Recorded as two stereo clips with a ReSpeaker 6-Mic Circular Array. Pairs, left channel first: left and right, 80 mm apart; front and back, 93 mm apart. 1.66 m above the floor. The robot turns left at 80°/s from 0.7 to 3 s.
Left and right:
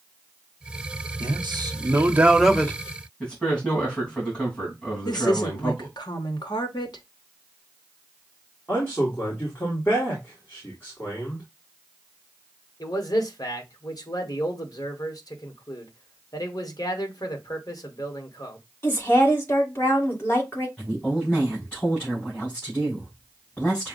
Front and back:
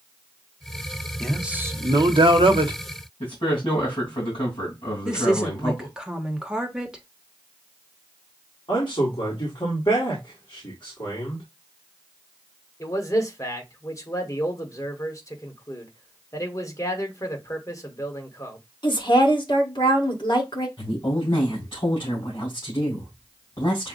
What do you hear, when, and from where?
1.2 s a man speaking: 80° right, 1.0 m; by 2.8 s 150° left, 1.0 m
3.2 s a man speaking: 15° left, 3 m
5.0 s a woman speaking: 100° left, 1.1 m
8.7 s a man speaking: 30° left, 1.9 m
12.8 s a man speaking: 55° left, 1.6 m
18.8 s a woman speaking: 35° left, 2 m
20.8 s a woman speaking: 20° left, 4.5 m